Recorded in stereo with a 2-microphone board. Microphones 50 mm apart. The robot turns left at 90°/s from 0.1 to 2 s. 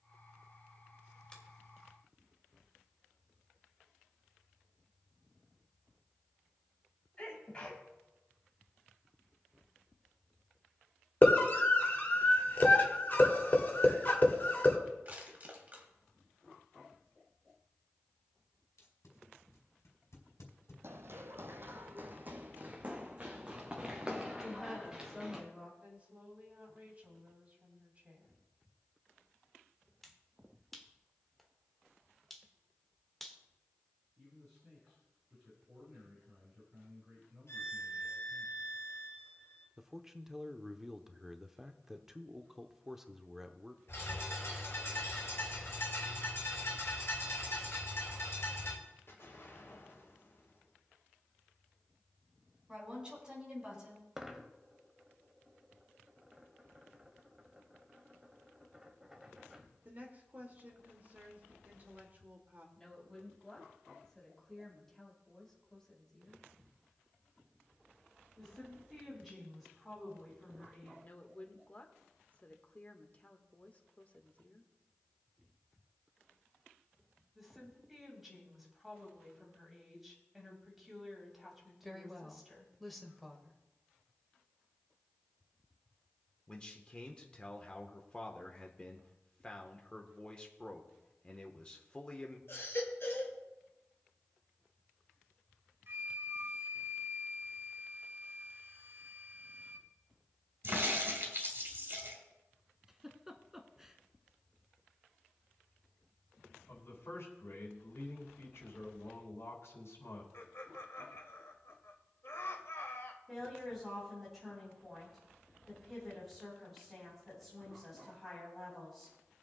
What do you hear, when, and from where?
1.3 s a finger snap: 20° left (ahead or behind), 2 m; by 1.4 s 10° left (ahead or behind), 2 m
7.2 s a sneeze: 25° left (ahead or behind), 3 m
11.2 s a scream: 40° left (ahead or behind), 1.9 m
15.1 s crushing: 35° right (ahead or behind), 1.9 m
18.8 s tape being pulled: 80° left, 2.5 m
20.8 s running footsteps: 60° right (ahead or behind), 0.7 m; by 25.4 s 15° right (ahead or behind), 2.5 m
24.4 s a woman speaking: 5° left (ahead or behind), 2.0 m
25.8 s a woman speaking: 30° right (ahead or behind), 3 m
30.0 s a finger snap: 5° left (ahead or behind), 1.3 m
34.2 s a man speaking: 30° right (ahead or behind), 6 m
37.5 s a violin: 65° left (ahead or behind), 2.0 m
39.8 s a man speaking: 10° right (ahead or behind), 0.7 m
43.9 s a bird: 55° left (ahead or behind), 5 m
49.1 s an explosion: 55° left (ahead or behind), 4.5 m
52.7 s a woman speaking: 20° right (ahead or behind), 4 m
54.2 s a dropped coin: 10° right (ahead or behind), 1.1 m
59.9 s a woman speaking: 40° right (ahead or behind), 1.6 m
62.8 s a woman speaking: 10° left (ahead or behind), 3 m
68.4 s a woman speaking: 5° right (ahead or behind), 3.5 m
71.0 s a woman speaking: 35° left (ahead or behind), 1.2 m
77.3 s a woman speaking: 5° right (ahead or behind), 3 m
81.8 s a woman speaking: centre (ahead or behind), 1.5 m
86.5 s a man speaking: 20° left (ahead or behind), 1.0 m
92.5 s a baby crying: 55° left (ahead or behind), 2.5 m
95.9 s a flute: 45° right (ahead or behind), 0.9 m
100.6 s a crack: 55° right (ahead or behind), 3 m
102.9 s a giggle: 10° right (ahead or behind), 0.9 m
106.7 s a man speaking: 65° left (ahead or behind), 3 m
110.3 s laughter: 60° left (ahead or behind), 1.5 m
113.3 s a woman speaking: 5° right (ahead or behind), 3 m